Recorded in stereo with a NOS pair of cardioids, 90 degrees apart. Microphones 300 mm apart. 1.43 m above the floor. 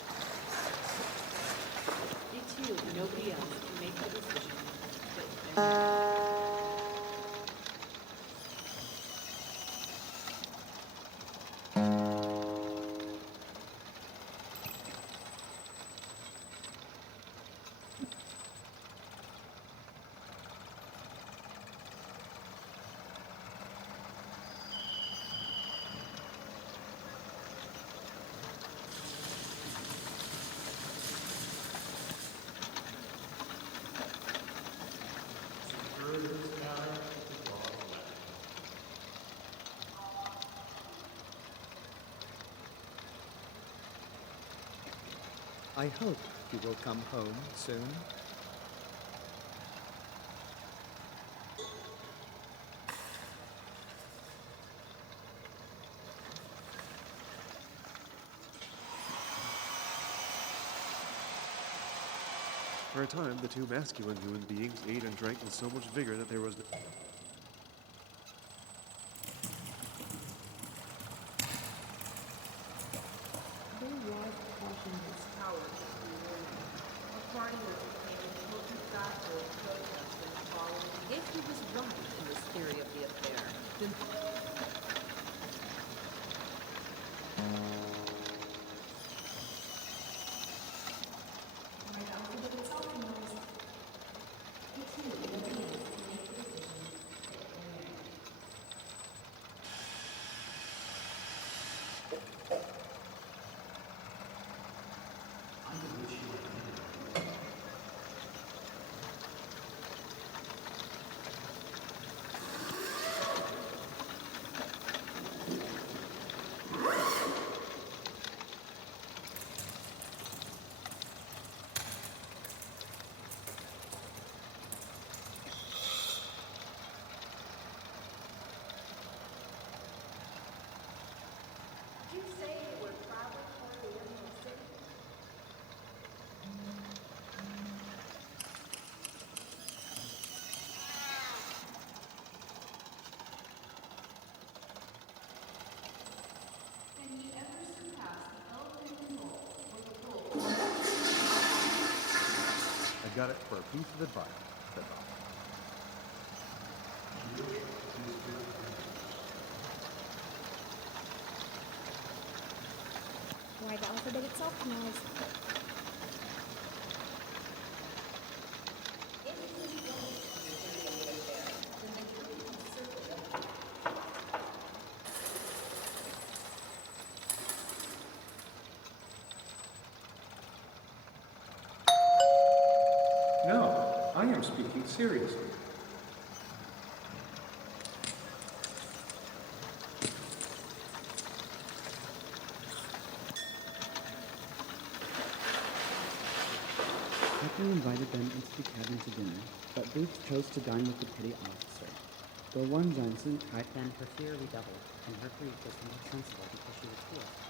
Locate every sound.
0.1 s footsteps: 15° right, 5 m; by 2.2 s 50° right, 5.5 m
2.3 s a woman speaking: 25° right, 4 m
5.6 s a guitar: 10° right, 0.7 m
11.8 s a guitar: 5° left, 0.8 m
14.6 s a bicycle bell: 30° right, 6.5 m
18.0 s a whoosh: 30° right, 0.7 m
24.4 s a bird: 40° right, 9.5 m
28.9 s crumpling: 50° right, 8 m
35.6 s a man speaking: 70° right, 5.5 m
39.9 s a sliding door: 65° right, 4 m
45.8 s a man speaking: 55° left, 0.6 m
51.6 s a cowbell: 40° right, 5 m
52.9 s a drawer: 70° right, 4.5 m
58.5 s a hair dryer: 50° right, 10 m
62.9 s a man speaking: 55° right, 0.5 m
66.7 s a piano: 25° right, 5.5 m
69.2 s typing on a keyboard: 40° right, 6.5 m
73.7 s a woman speaking: 25° left, 2 m
75.4 s a woman speaking: 55° right, 3.5 m
81.1 s a woman speaking: 50° right, 1.3 m
84.0 s dishes clattering: 40° right, 8 m
87.4 s a guitar: 50° left, 0.6 m
91.8 s a woman speaking: 45° right, 8 m
94.7 s a woman speaking: 55° right, 7.5 m
99.6 s sawing: 60° right, 2.5 m
102.1 s a whoosh: 30° right, 1.1 m
105.6 s a man speaking: 70° right, 9.5 m
107.2 s a piano: 60° right, 1.5 m
112.4 s a zipper: 60° right, 4.5 m
119.3 s typing on a keyboard: 45° right, 4.5 m
125.5 s a hiss: 55° right, 3 m
132.0 s a woman speaking: 45° right, 5 m
136.4 s a phone buzzing: 30° right, 3 m
138.4 s scissors: 25° right, 4 m
140.7 s a cat meowing: 65° left, 2.5 m
147.0 s a woman speaking: 65° right, 9.5 m
150.3 s a toilet flushing: 15° right, 2.5 m
153.0 s a man speaking: 60° left, 0.5 m
157.1 s a man speaking: 40° right, 10 m
163.6 s a woman speaking: 25° left, 1.3 m
169.2 s a woman speaking: 35° right, 6 m
173.3 s a gunshot: 5° left, 3.5 m
175.1 s a bird: 50° right, 5 m
181.9 s a doorbell: straight ahead, 0.6 m
183.4 s a man speaking: 45° right, 3 m
187.8 s chewing: 40° left, 2 m
193.3 s a clink: 70° right, 6 m
195.0 s footsteps: 45° right, 8.5 m
197.4 s a man speaking: 35° right, 0.7 m
203.7 s a man speaking: 60° left, 0.9 m